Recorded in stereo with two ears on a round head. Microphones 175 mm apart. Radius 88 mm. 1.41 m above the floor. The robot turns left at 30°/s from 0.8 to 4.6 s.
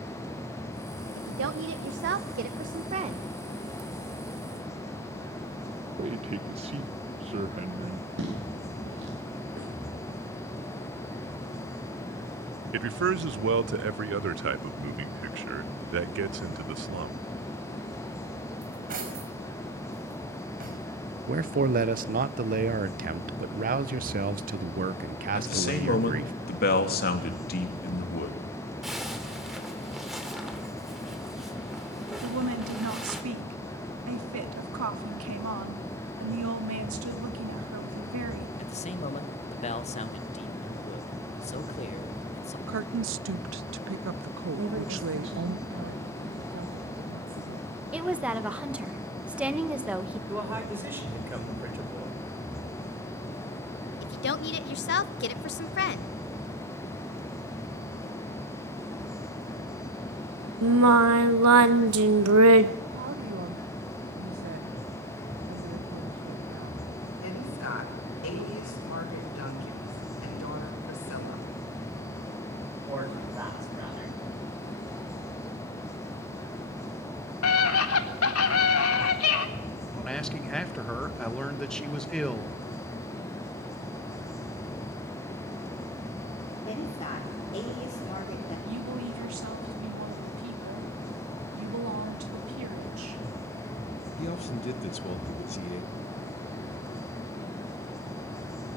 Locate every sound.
1.2 s a woman speaking: 90° right, 0.9 m; by 3.3 s 155° right, 0.9 m
6.0 s a man speaking: 30° right (ahead or behind), 0.8 m
8.2 s footsteps: 70° right (ahead or behind), 10 m; by 9.7 s 75° right (ahead or behind), 10 m
12.7 s a man speaking: 60° right (ahead or behind), 0.5 m
18.6 s cutlery clinking: 50° right (ahead or behind), 5.5 m
21.3 s a man speaking: 45° right (ahead or behind), 1.0 m
25.4 s a man speaking: 55° left (ahead or behind), 3 m
28.8 s a zipper: centre (ahead or behind), 2.5 m
32.2 s a woman speaking: 80° right, 2.5 m
38.6 s a man speaking: 35° left (ahead or behind), 1.2 m
42.7 s a woman speaking: 70° right (ahead or behind), 0.6 m
44.6 s a woman speaking: 65° right (ahead or behind), 1.9 m
47.9 s a woman speaking: 5° right (ahead or behind), 1.7 m
50.3 s a man speaking: 10° right (ahead or behind), 5 m
54.0 s a woman speaking: 60° left (ahead or behind), 0.9 m
60.6 s singing: 85° right, 1.5 m
62.9 s a woman speaking: 55° right (ahead or behind), 1.4 m
67.2 s a woman speaking: 80° left, 7 m
72.9 s a man speaking: 15° right (ahead or behind), 9.5 m
77.4 s a scream: 80° left, 3.5 m
79.9 s a man speaking: 5° left (ahead or behind), 1.8 m
86.7 s a woman speaking: 25° left (ahead or behind), 4.5 m
88.7 s a woman speaking: 85° right, 3.5 m
94.2 s a man speaking: 30° left (ahead or behind), 1.2 m